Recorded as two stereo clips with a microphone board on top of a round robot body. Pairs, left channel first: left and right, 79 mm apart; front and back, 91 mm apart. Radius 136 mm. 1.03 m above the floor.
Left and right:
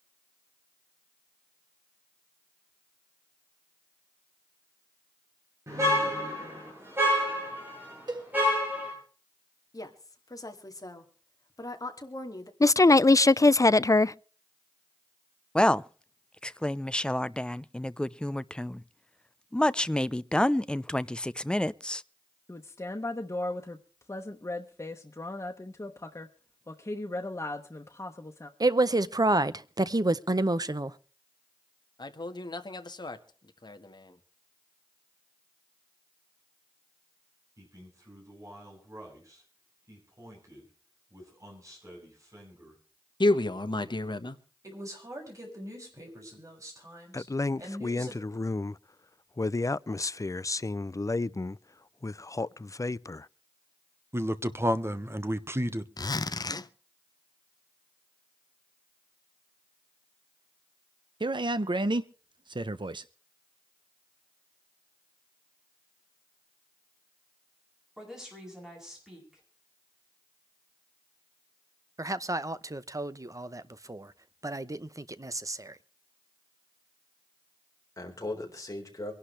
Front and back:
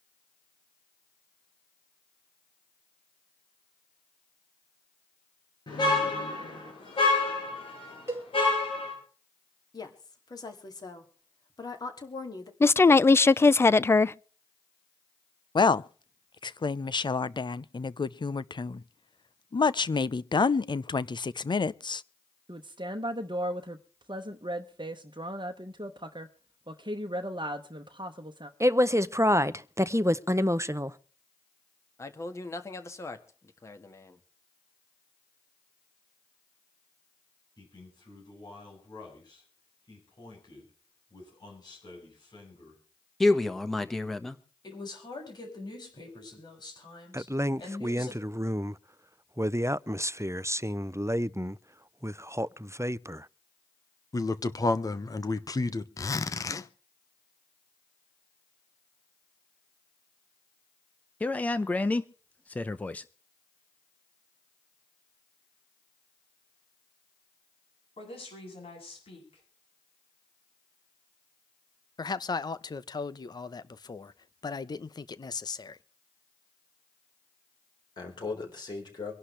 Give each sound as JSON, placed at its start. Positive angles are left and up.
{"t": 5.7, "sound": "a car horn", "azimuth_deg": -40, "distance_m": 8.0}
{"t": 8.1, "sound": "a cowbell", "azimuth_deg": -120, "distance_m": 3.0}
{"t": 9.7, "sound": "a woman speaking", "azimuth_deg": 45, "distance_m": 2.5}
{"t": 12.6, "sound": "a woman speaking", "azimuth_deg": 55, "distance_m": 0.6}
{"t": 15.6, "sound": "a woman speaking", "azimuth_deg": 15, "distance_m": 0.8}
{"t": 22.5, "sound": "a woman speaking", "azimuth_deg": 145, "distance_m": 0.9}
{"t": 28.6, "sound": "a woman speaking", "azimuth_deg": -125, "distance_m": 0.8}
{"t": 32.0, "sound": "a man speaking", "azimuth_deg": 60, "distance_m": 1.5}
{"t": 37.6, "sound": "a man speaking", "azimuth_deg": -40, "distance_m": 9.5}
{"t": 43.2, "sound": "a man speaking", "azimuth_deg": 85, "distance_m": 1.4}
{"t": 44.6, "sound": "a woman speaking", "azimuth_deg": -40, "distance_m": 6.5}
{"t": 47.1, "sound": "a man speaking", "azimuth_deg": 125, "distance_m": 0.5}
{"t": 54.1, "sound": "a man speaking", "azimuth_deg": -40, "distance_m": 1.3}
{"t": 56.0, "sound": "a zipper", "azimuth_deg": 55, "distance_m": 0.7}
{"t": 61.2, "sound": "a man speaking", "azimuth_deg": -75, "distance_m": 0.7}
{"t": 68.0, "sound": "a woman speaking", "azimuth_deg": -5, "distance_m": 8.5}
{"t": 72.0, "sound": "a man speaking", "azimuth_deg": -45, "distance_m": 0.8}
{"t": 78.0, "sound": "a man speaking", "azimuth_deg": 40, "distance_m": 4.5}